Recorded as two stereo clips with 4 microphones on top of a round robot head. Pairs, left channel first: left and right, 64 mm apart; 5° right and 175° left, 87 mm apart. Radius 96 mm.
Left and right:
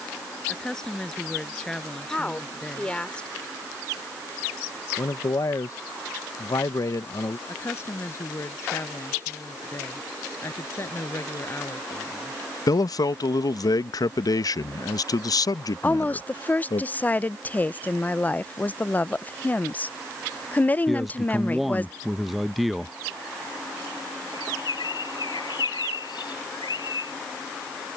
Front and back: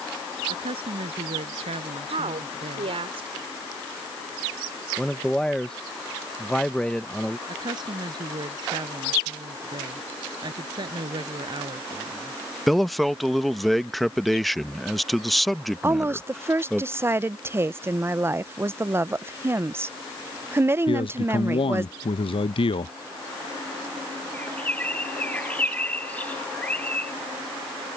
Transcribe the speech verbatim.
A customer is the word traveling How? today. He asked. One of the wires vibrated on a... A customer is the word traveling today. I could set no regular hour for them. Bella felt a little vague trepidation as to the subject matter. Almost the first of... decided taste in my life was the love of hymns. Committing he them to memory one was... with his ideal.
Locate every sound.
0.5 s a woman speaking: 170° left
2.1 s a woman speaking: 165° left
5.0 s a man speaking: 75° left
7.5 s a woman speaking: 140° left
12.7 s a man speaking: 85° left
15.8 s a woman speaking: 135° left
20.9 s a man speaking: straight ahead
24.3 s a bird: 70° left